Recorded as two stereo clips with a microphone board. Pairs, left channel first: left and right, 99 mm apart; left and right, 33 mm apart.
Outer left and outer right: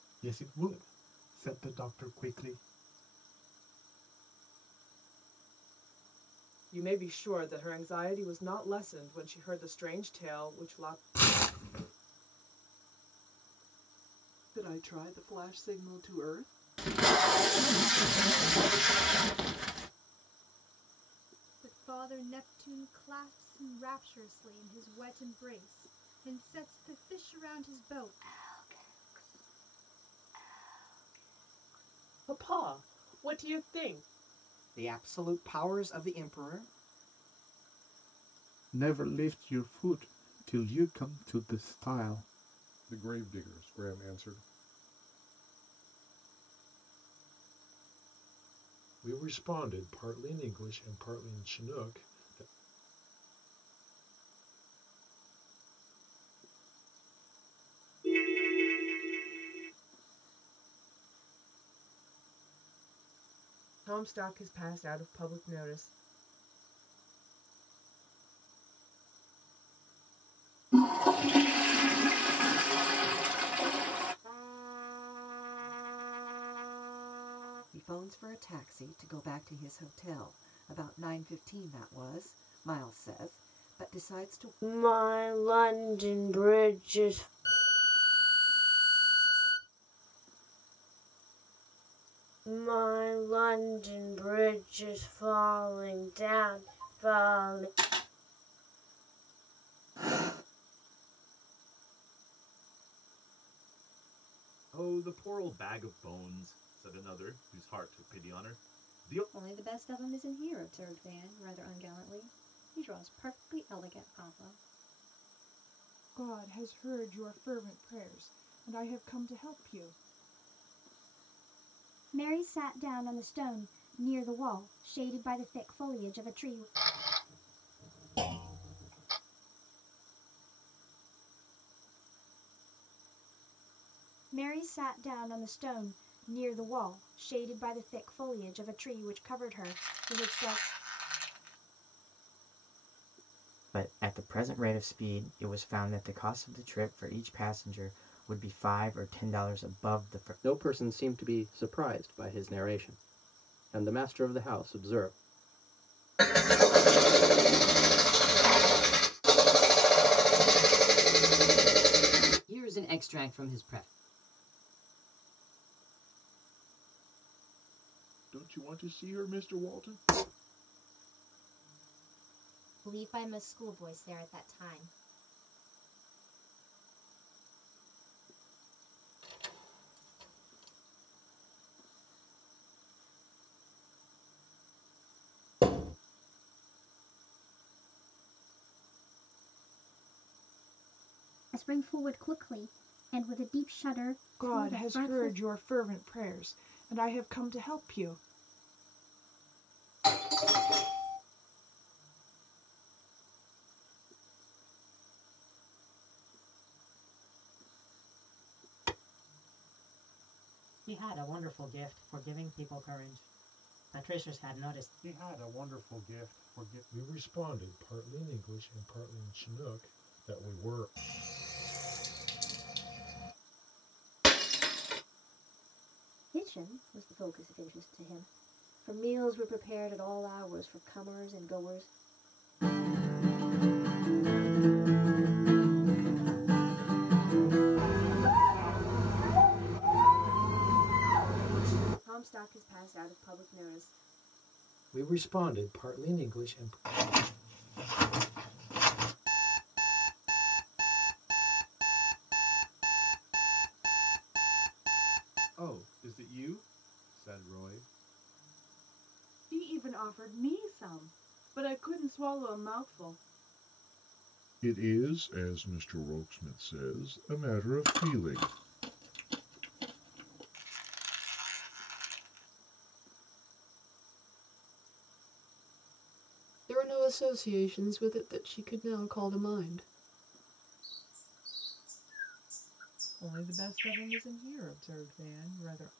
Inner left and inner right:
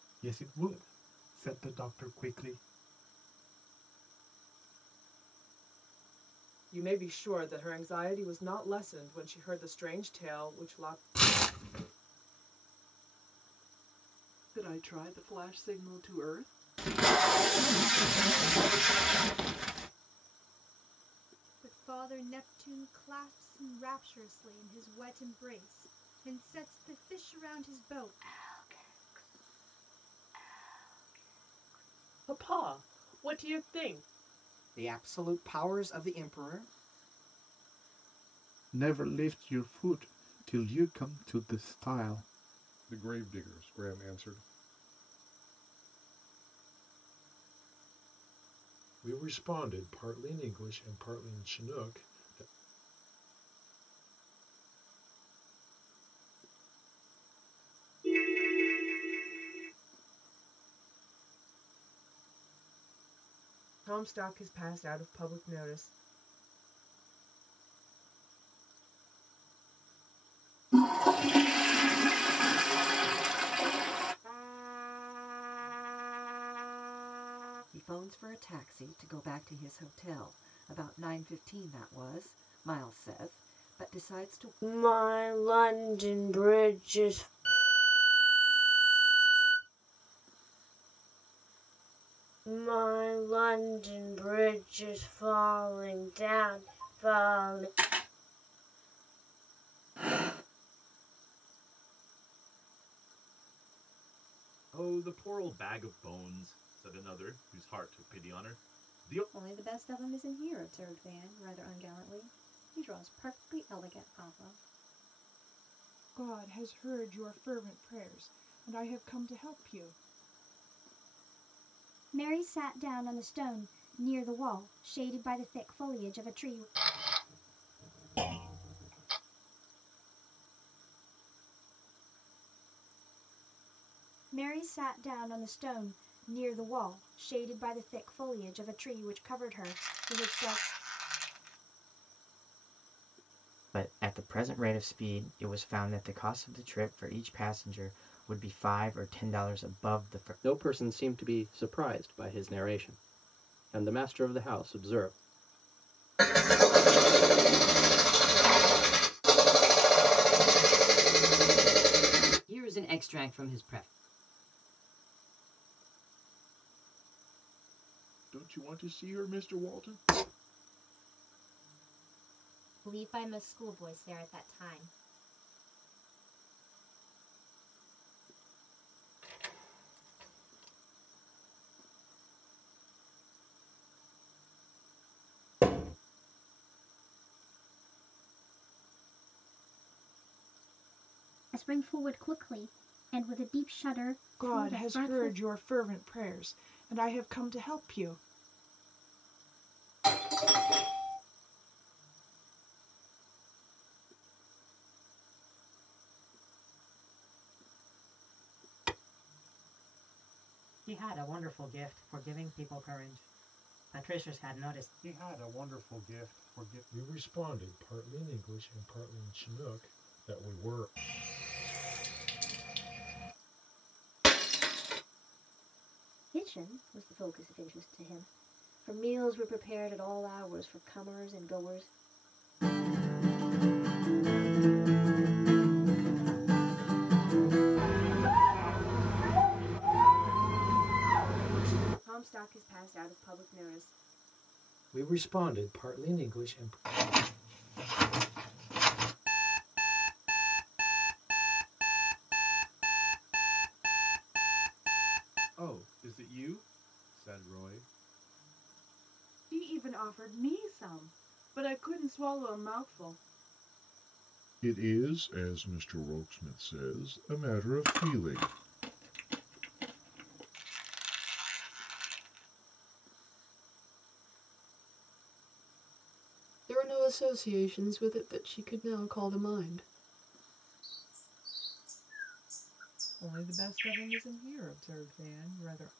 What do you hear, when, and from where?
0.2 s a man speaking: 5° left (ahead or behind), 1.7 m; by 2.6 s 25° right (ahead or behind), 1.7 m
6.7 s a woman speaking: 10° left (ahead or behind), 1.4 m
11.2 s tearing paper: 20° left (ahead or behind), 0.7 m
14.6 s a woman speaking: 40° right (ahead or behind), 1.4 m
16.8 s tape being pulled: 5° right (ahead or behind), 0.8 m
21.6 s a woman speaking: 10° right (ahead or behind), 1.8 m
28.2 s whispering: 25° right (ahead or behind), 1.5 m
32.3 s a woman speaking: 35° right (ahead or behind), 1.5 m
34.8 s a man speaking: 10° left (ahead or behind), 1.1 m
38.7 s a man speaking: 25° left (ahead or behind), 1.1 m
42.9 s a man speaking: 25° left (ahead or behind), 1.1 m
49.0 s a man speaking: 10° left (ahead or behind), 1.3 m
58.0 s a ringtone: 10° left (ahead or behind), 0.7 m
63.9 s a woman speaking: 15° right (ahead or behind), 1.6 m
70.7 s a toilet flushing: 15° right (ahead or behind), 0.9 m
74.2 s a trumpet: 55° right (ahead or behind), 1.2 m
77.7 s a woman speaking: 25° left (ahead or behind), 1.5 m
84.6 s singing: 15° right (ahead or behind), 0.7 m
87.5 s a violin: 40° left (ahead or behind), 0.6 m
92.5 s singing: 15° right (ahead or behind), 1.9 m
97.8 s a camera shutter: 50° right (ahead or behind), 1.4 m
100.0 s breathing: 35° right (ahead or behind), 0.6 m
104.7 s a man speaking: 25° right (ahead or behind), 1.9 m
109.3 s a woman speaking: 5° right (ahead or behind), 1.7 m
116.2 s a woman speaking: 25° left (ahead or behind), 1.2 m
122.1 s a woman speaking: 20° right (ahead or behind), 1.3 m
126.8 s a camera shutter: 35° right (ahead or behind), 0.8 m
128.2 s a clunk: 50° right (ahead or behind), 1.0 m
134.3 s a woman speaking: 5° left (ahead or behind), 1.1 m
139.6 s a squeak: 10° right (ahead or behind), 0.7 m
143.7 s a man speaking: 25° right (ahead or behind), 1.3 m
150.4 s a man speaking: 25° right (ahead or behind), 1.3 m
156.2 s a drill: centre (ahead or behind), 1.1 m
162.5 s a man speaking: 30° right (ahead or behind), 2 m
168.3 s a man speaking: 15° right (ahead or behind), 1.2 m
170.1 s writing: 30° right (ahead or behind), 0.8 m
172.8 s a woman speaking: 40° right (ahead or behind), 2.0 m
179.2 s keys jangling: 60° right (ahead or behind), 1.3 m
185.6 s a thud: 60° right (ahead or behind), 1.2 m
191.5 s a woman speaking: 25° left (ahead or behind), 1.2 m
194.4 s a woman speaking: 20° left (ahead or behind), 1.0 m
200.0 s a doorbell: 10° right (ahead or behind), 2 m
208.9 s a clap: 25° right (ahead or behind), 1.0 m
210.9 s a man speaking: 45° right (ahead or behind), 1.6 m
215.0 s a man speaking: 25° right (ahead or behind), 1.6 m
216.9 s a man speaking: 15° right (ahead or behind), 1.8 m
221.0 s a running tap: 40° left (ahead or behind), 1.2 m
224.2 s breaking glass: 5° right (ahead or behind), 1.1 m
226.3 s a woman speaking: 30° right (ahead or behind), 1.6 m
232.6 s a guitar: 15° right (ahead or behind), 1.0 m
237.8 s a scream: 25° right (ahead or behind), 1.1 m
242.1 s a woman speaking: 25° right (ahead or behind), 1.7 m
244.9 s a man speaking: 10° left (ahead or behind), 1.2 m
246.8 s scissors: 20° left (ahead or behind), 1.7 m
249.3 s an alarm clock: 50° right (ahead or behind), 1.3 m
255.6 s a man speaking: 5° right (ahead or behind), 1.4 m
259.5 s a woman speaking: 20° right (ahead or behind), 1.7 m
264.6 s a man speaking: 5° right (ahead or behind), 1.4 m
267.9 s chewing: 65° right (ahead or behind), 1.1 m
270.5 s a squeak: 25° right (ahead or behind), 0.6 m
276.7 s a woman speaking: centre (ahead or behind), 1.1 m
280.8 s a bird: 10° left (ahead or behind), 1.6 m
283.2 s a woman speaking: 15° right (ahead or behind), 1.9 m